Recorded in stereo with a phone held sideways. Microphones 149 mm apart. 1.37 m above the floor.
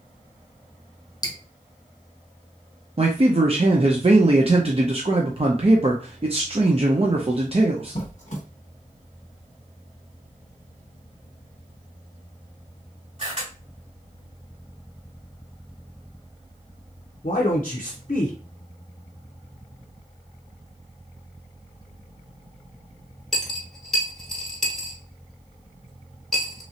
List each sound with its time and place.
1.2 s dripping: 25° left (ahead or behind), 0.6 m
3.0 s a man speaking: 40° right (ahead or behind), 0.5 m
8.0 s a squeak: 50° left (ahead or behind), 0.9 m
13.2 s a camera shutter: 55° right (ahead or behind), 2.5 m
17.2 s a man speaking: 55° left (ahead or behind), 0.5 m
23.3 s a dropped coin: centre (ahead or behind), 1.6 m